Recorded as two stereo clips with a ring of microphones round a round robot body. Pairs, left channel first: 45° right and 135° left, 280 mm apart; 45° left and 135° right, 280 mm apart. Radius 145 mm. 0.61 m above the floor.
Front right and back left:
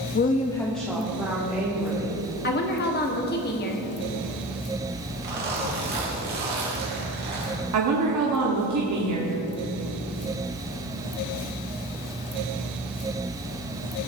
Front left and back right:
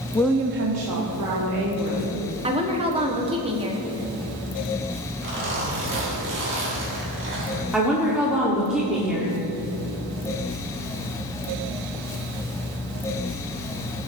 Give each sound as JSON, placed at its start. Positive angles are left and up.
{"t": 0.1, "sound": "a woman speaking", "azimuth_deg": -20, "distance_m": 0.6}
{"t": 2.4, "sound": "a woman speaking", "azimuth_deg": -75, "distance_m": 1.0}
{"t": 5.2, "sound": "a zipper", "azimuth_deg": -175, "distance_m": 2.0}
{"t": 7.7, "sound": "a woman speaking", "azimuth_deg": 140, "distance_m": 1.1}